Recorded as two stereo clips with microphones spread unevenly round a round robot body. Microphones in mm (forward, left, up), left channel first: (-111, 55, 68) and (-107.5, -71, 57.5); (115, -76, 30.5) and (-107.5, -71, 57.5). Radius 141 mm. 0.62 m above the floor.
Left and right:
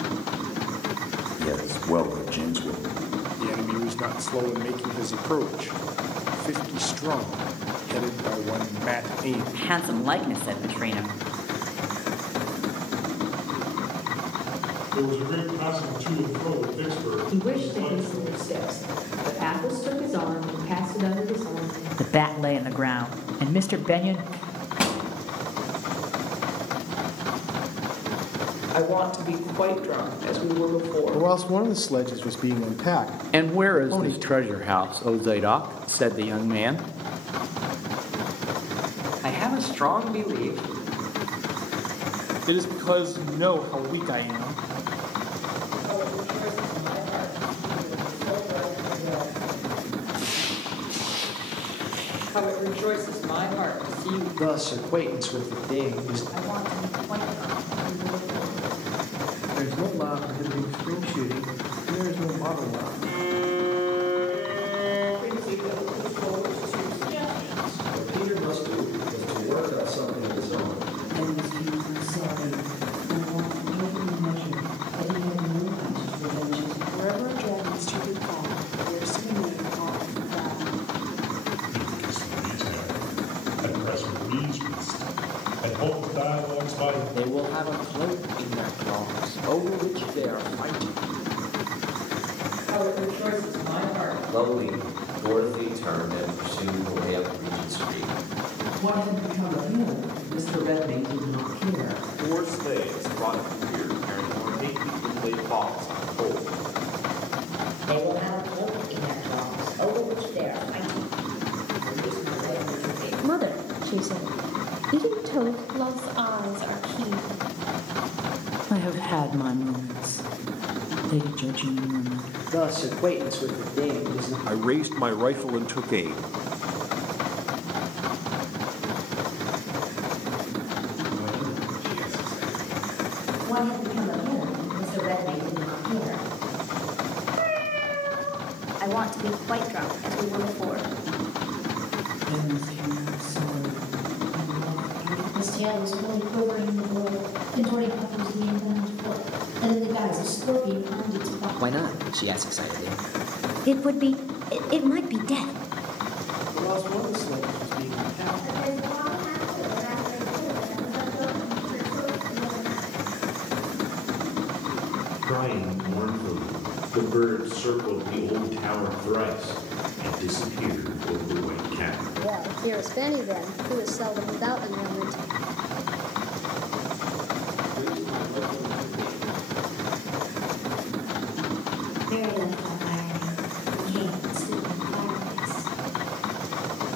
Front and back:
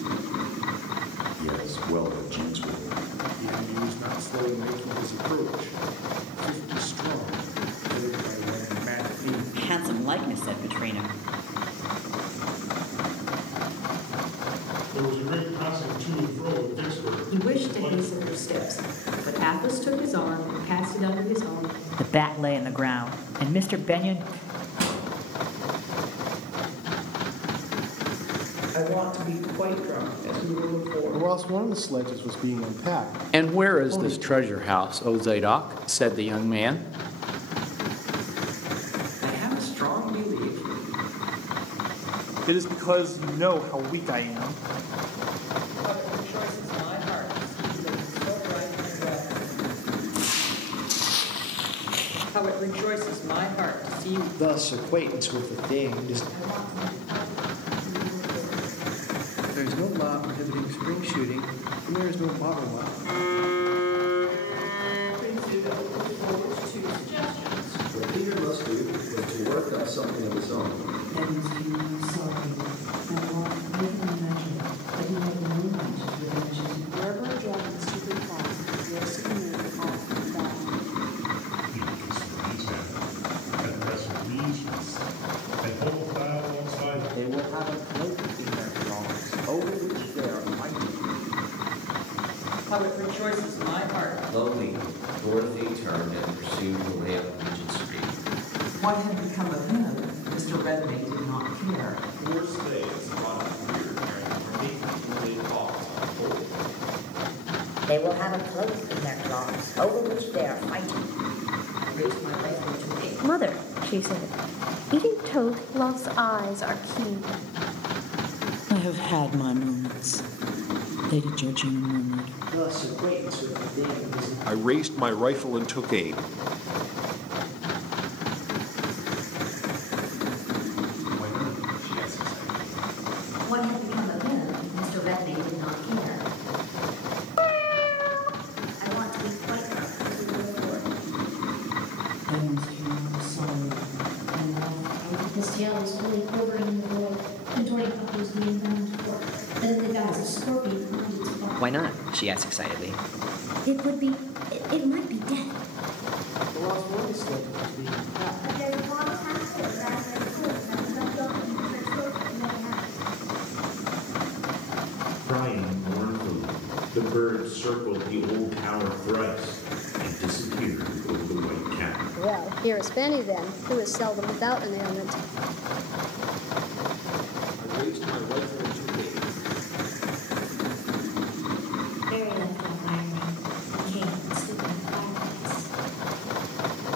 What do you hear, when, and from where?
1.4 s a man speaking: 160° left, 1.4 m
3.4 s a man speaking: 175° right, 1.2 m
9.5 s a woman speaking: 145° right, 1.2 m
14.9 s a man speaking: 115° right, 6.5 m
17.3 s a woman speaking: straight ahead, 2 m
22.0 s a man speaking: 45° left, 0.6 m
24.3 s a microwave: 170° right, 4 m
28.7 s a woman speaking: 115° left, 2 m
31.1 s a man speaking: 115° left, 0.7 m
33.3 s a man speaking: 75° right, 0.5 m
39.2 s a man speaking: 165° right, 1.9 m
42.5 s a man speaking: 105° right, 0.8 m
45.9 s a woman speaking: 55° right, 2.5 m
50.1 s footsteps: 5° left, 3 m; by 52.2 s 65° right, 1.2 m
52.3 s a woman speaking: 45° left, 1.4 m
54.4 s a man speaking: straight ahead, 1.2 m
56.3 s a woman speaking: 175° left, 4 m
59.5 s a man speaking: 15° left, 1.3 m
63.0 s a violin: 75° right, 4 m
65.2 s a woman speaking: 35° left, 3 m
67.9 s a man speaking: 115° right, 5.5 m
71.1 s a woman speaking: 110° right, 4.5 m
76.9 s a woman speaking: 100° left, 1.3 m
81.7 s a man speaking: 125° left, 4 m
87.1 s a man speaking: 105° left, 1.0 m
92.7 s a woman speaking: 60° right, 4 m
94.3 s a man speaking: 145° right, 4 m
98.8 s a woman speaking: 75° right, 5.5 m
102.2 s a man speaking: 160° left, 2.5 m
107.9 s a man speaking: 80° right, 2.5 m
111.8 s a man speaking: 60° right, 5 m
113.2 s a woman speaking: 70° right, 0.7 m
115.7 s a woman speaking: 70° right, 1.1 m
118.7 s a woman speaking: 15° left, 0.6 m
122.5 s a man speaking: 170° left, 1.3 m
124.5 s a man speaking: 80° right, 0.5 m
131.2 s a man speaking: 75° right, 4.5 m
133.5 s a woman speaking: 15° left, 3 m
137.4 s a cat meowing: 65° right, 1.4 m
138.8 s a woman speaking: straight behind, 2 m
142.3 s a woman speaking: 110° right, 5 m
145.3 s a woman speaking: 130° right, 5.5 m
151.6 s a man speaking: 90° right, 0.8 m
153.7 s a woman speaking: straight behind, 1.2 m
156.5 s a man speaking: 70° left, 1.5 m
158.4 s a woman speaking: 50° left, 4 m
165.3 s a man speaking: 55° left, 1.5 m
172.2 s a woman speaking: 55° right, 0.6 m
177.6 s a man speaking: 60° right, 1.7 m
182.1 s a woman speaking: 55° left, 2 m